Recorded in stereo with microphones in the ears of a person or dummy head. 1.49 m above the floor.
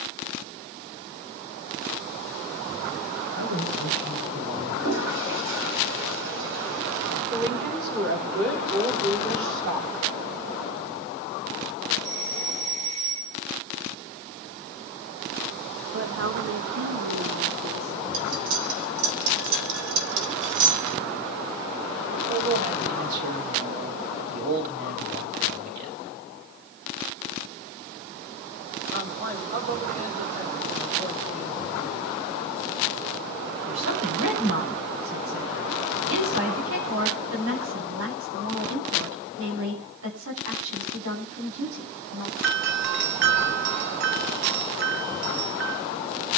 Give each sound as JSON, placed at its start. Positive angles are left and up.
{"t": 3.4, "sound": "a man speaking", "side_deg": -80, "distance_m": 9.5}
{"t": 4.8, "sound": "a toilet flushing", "side_deg": -80, "distance_m": 9.0}
{"t": 7.3, "sound": "a woman speaking", "side_deg": -75, "distance_m": 9.0}
{"t": 12.0, "sound": "a doorbell", "side_deg": -35, "distance_m": 3.0}
{"t": 15.9, "sound": "a woman speaking", "side_deg": -70, "distance_m": 1.9}
{"t": 18.1, "sound": "cutlery clinking", "side_deg": -75, "distance_m": 3.5}
{"t": 22.1, "sound": "a man speaking", "side_deg": -50, "distance_m": 8.0}
{"t": 28.9, "sound": "a man speaking", "side_deg": -50, "distance_m": 5.5}
{"t": 33.6, "sound": "a woman speaking", "side_deg": -85, "distance_m": 8.5}
{"t": 36.9, "sound": "a woman speaking", "side_deg": -85, "distance_m": 9.5}
{"t": 42.4, "sound": "a doorbell", "side_deg": -60, "distance_m": 0.7}